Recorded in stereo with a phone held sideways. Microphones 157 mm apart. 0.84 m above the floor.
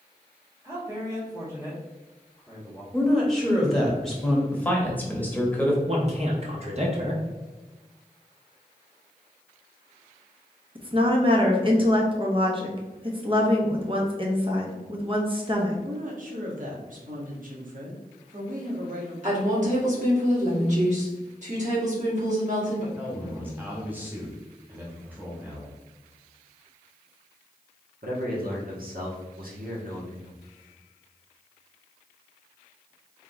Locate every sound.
0.6 s a man speaking: 20° right (ahead or behind), 1.5 m
2.9 s a woman speaking: centre (ahead or behind), 1.4 m
4.5 s a man speaking: 10° left (ahead or behind), 1.2 m
5.9 s a man speaking: 45° right (ahead or behind), 1.0 m
10.8 s a woman speaking: 35° right (ahead or behind), 0.9 m
15.8 s a woman speaking: 60° right (ahead or behind), 1.3 m
19.2 s a woman speaking: 50° right (ahead or behind), 1.9 m
22.9 s a man speaking: 10° right (ahead or behind), 0.9 m
28.0 s a man speaking: 70° right (ahead or behind), 1.3 m